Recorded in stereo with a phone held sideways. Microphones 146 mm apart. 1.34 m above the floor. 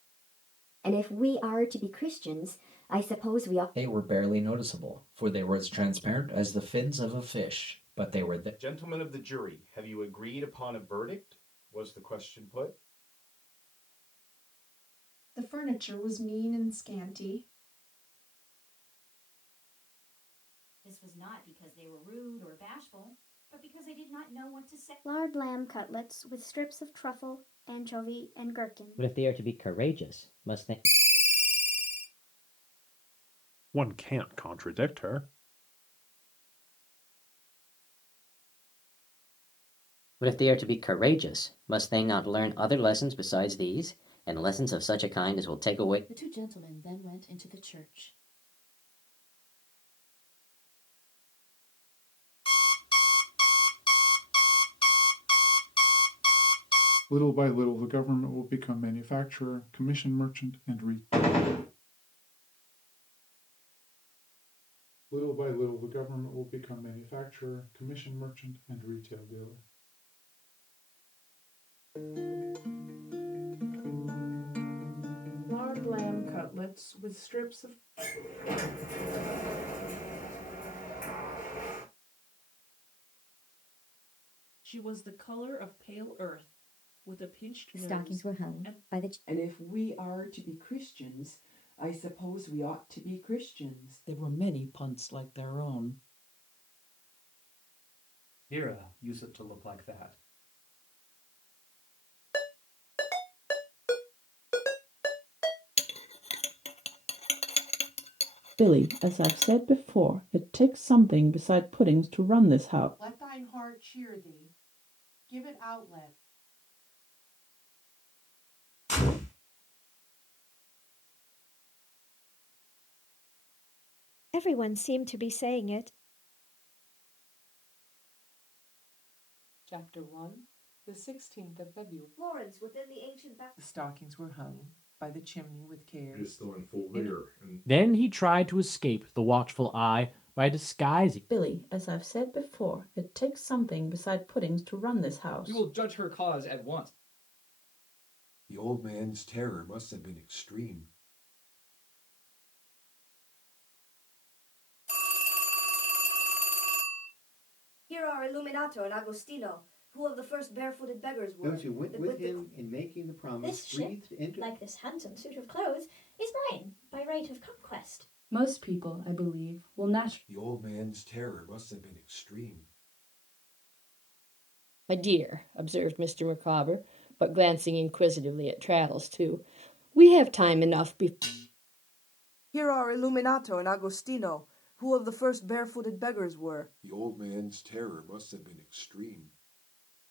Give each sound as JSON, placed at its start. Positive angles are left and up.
{"t": 0.8, "sound": "a woman speaking", "side_deg": 5, "distance_m": 2.0}
{"t": 3.8, "sound": "a man speaking", "side_deg": -45, "distance_m": 1.7}
{"t": 8.6, "sound": "a man speaking", "side_deg": 45, "distance_m": 5.0}
{"t": 15.4, "sound": "a woman speaking", "side_deg": 30, "distance_m": 3.0}
{"t": 20.8, "sound": "a woman speaking", "side_deg": 55, "distance_m": 8.5}
{"t": 25.1, "sound": "a woman speaking", "side_deg": 30, "distance_m": 1.2}
{"t": 29.0, "sound": "a man speaking", "side_deg": 60, "distance_m": 0.6}
{"t": 30.9, "sound": "a ringtone", "side_deg": 50, "distance_m": 1.2}
{"t": 33.7, "sound": "a man speaking", "side_deg": -5, "distance_m": 0.6}
{"t": 40.2, "sound": "a man speaking", "side_deg": 30, "distance_m": 1.0}
{"t": 46.1, "sound": "a woman speaking", "side_deg": 80, "distance_m": 2.5}
{"t": 52.5, "sound": "an alarm clock", "side_deg": 40, "distance_m": 1.4}
{"t": 57.1, "sound": "a man speaking", "side_deg": 75, "distance_m": 1.9}
{"t": 61.1, "sound": "a gunshot", "side_deg": 50, "distance_m": 6.0}
{"t": 65.1, "sound": "a man speaking", "side_deg": 70, "distance_m": 3.5}
{"t": 72.0, "sound": "a guitar", "side_deg": 10, "distance_m": 2.5}
{"t": 75.5, "sound": "a woman speaking", "side_deg": 75, "distance_m": 4.5}
{"t": 78.0, "sound": "a sliding door", "side_deg": 80, "distance_m": 4.0}
{"t": 84.7, "sound": "a woman speaking", "side_deg": 75, "distance_m": 2.5}
{"t": 87.7, "sound": "a woman speaking", "side_deg": 85, "distance_m": 1.4}
{"t": 89.3, "sound": "a woman speaking", "side_deg": 70, "distance_m": 2.5}
{"t": 94.1, "sound": "a woman speaking", "side_deg": 45, "distance_m": 1.3}
{"t": 98.5, "sound": "a man speaking", "side_deg": 75, "distance_m": 4.0}
{"t": 102.3, "sound": "a ringtone", "side_deg": 20, "distance_m": 3.0}
{"t": 105.8, "sound": "a clink", "side_deg": 50, "distance_m": 0.6}
{"t": 108.6, "sound": "a woman speaking", "side_deg": -55, "distance_m": 0.6}
{"t": 113.0, "sound": "a woman speaking", "side_deg": 35, "distance_m": 4.0}
{"t": 118.9, "sound": "a gunshot", "side_deg": 60, "distance_m": 8.0}
{"t": 124.3, "sound": "a woman speaking", "side_deg": 50, "distance_m": 0.5}
{"t": 129.7, "sound": "a woman speaking", "side_deg": 45, "distance_m": 3.0}
{"t": 132.2, "sound": "a woman speaking", "side_deg": 55, "distance_m": 5.0}
{"t": 133.6, "sound": "a woman speaking", "side_deg": 5, "distance_m": 3.0}
{"t": 136.1, "sound": "a man speaking", "side_deg": 30, "distance_m": 5.0}
{"t": 137.7, "sound": "a man speaking", "side_deg": 0, "distance_m": 0.5}
{"t": 141.3, "sound": "a woman speaking", "side_deg": 30, "distance_m": 1.9}
{"t": 145.5, "sound": "a man speaking", "side_deg": 70, "distance_m": 1.9}
{"t": 148.5, "sound": "a man speaking", "side_deg": 40, "distance_m": 2.5}
{"t": 154.9, "sound": "a phone ringing", "side_deg": 55, "distance_m": 4.5}
{"t": 157.9, "sound": "a woman speaking", "side_deg": 55, "distance_m": 5.0}
{"t": 161.4, "sound": "a man speaking", "side_deg": 80, "distance_m": 3.0}
{"t": 163.4, "sound": "a woman speaking", "side_deg": 60, "distance_m": 5.5}
{"t": 168.3, "sound": "a woman speaking", "side_deg": -30, "distance_m": 2.0}
{"t": 170.3, "sound": "a man speaking", "side_deg": 55, "distance_m": 6.0}
{"t": 174.9, "sound": "a woman speaking", "side_deg": -50, "distance_m": 0.7}
{"t": 181.2, "sound": "dishes clattering", "side_deg": 30, "distance_m": 7.0}
{"t": 182.5, "sound": "a woman speaking", "side_deg": 25, "distance_m": 0.8}
{"t": 186.8, "sound": "a man speaking", "side_deg": -35, "distance_m": 1.7}